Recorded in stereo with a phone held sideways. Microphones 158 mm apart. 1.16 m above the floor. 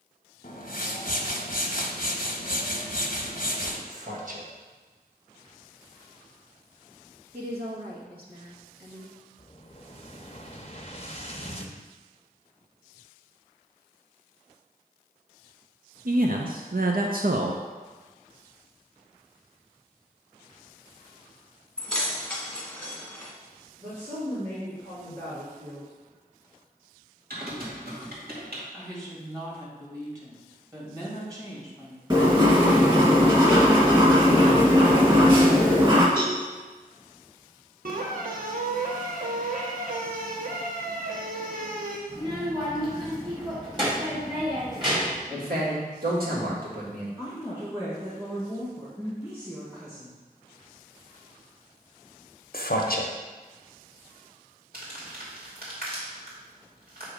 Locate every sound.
0.4 s a whoosh: 65° left (ahead or behind), 0.8 m
3.9 s a man speaking: 60° right (ahead or behind), 1.1 m
7.3 s a woman speaking: 75° right (ahead or behind), 1.7 m
9.4 s an explosion: 40° left (ahead or behind), 0.7 m
16.1 s a man speaking: 65° right (ahead or behind), 0.6 m
21.8 s keys jangling: 5° left (ahead or behind), 1.2 m
23.8 s a woman speaking: 55° right (ahead or behind), 3 m
27.3 s typing on a keyboard: 75° right (ahead or behind), 2 m
28.7 s a woman speaking: 20° right (ahead or behind), 2 m
32.1 s writing: 30° right (ahead or behind), 1.5 m
36.2 s a cowbell: 70° right (ahead or behind), 1.9 m
37.9 s a squeak: 65° right (ahead or behind), 1.0 m
42.1 s a child speaking: 30° right (ahead or behind), 3 m
45.3 s a man speaking: 70° right (ahead or behind), 2 m
47.2 s a woman speaking: 15° right (ahead or behind), 1.4 m
52.5 s a man speaking: 75° left (ahead or behind), 0.7 m
54.7 s crumpling: 70° right (ahead or behind), 2.5 m